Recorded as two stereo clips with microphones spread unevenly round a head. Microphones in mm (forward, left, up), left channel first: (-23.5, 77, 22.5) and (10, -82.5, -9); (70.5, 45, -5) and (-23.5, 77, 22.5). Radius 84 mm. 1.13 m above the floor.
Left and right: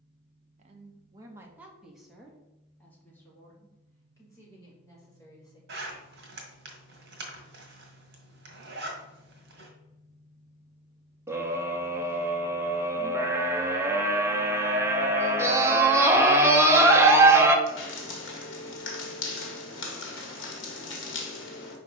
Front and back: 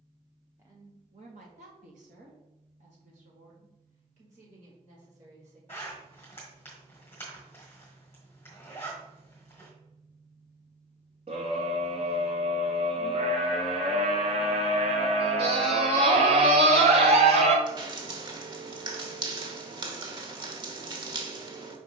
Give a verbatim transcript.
And where might that be, sir? asked Mister Wharton, conceiving it necessary to say nothing.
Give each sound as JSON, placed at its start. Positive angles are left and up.
{"t": 0.6, "sound": "a woman speaking", "azimuth_deg": -120, "distance_m": 0.9}
{"t": 5.7, "sound": "a zipper", "azimuth_deg": -105, "distance_m": 1.7}
{"t": 11.3, "sound": "a scream", "azimuth_deg": -145, "distance_m": 0.8}
{"t": 17.7, "sound": "dripping", "azimuth_deg": 115, "distance_m": 1.4}